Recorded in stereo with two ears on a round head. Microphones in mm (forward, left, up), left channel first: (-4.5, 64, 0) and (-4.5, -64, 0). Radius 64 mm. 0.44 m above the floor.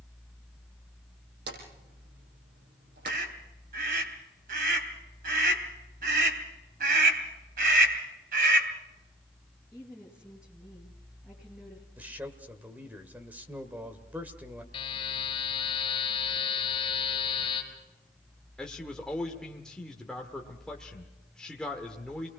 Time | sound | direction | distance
1.5 | a drawer | 85° right | 6 m
3.0 | a scream | 70° right (ahead or behind) | 3 m
9.7 | a woman speaking | 5° right (ahead or behind) | 7.5 m
12.0 | a man speaking | 10° right (ahead or behind) | 1.6 m
14.7 | a buzzer | 35° left (ahead or behind) | 3.5 m
18.6 | a man speaking | 5° left (ahead or behind) | 1.5 m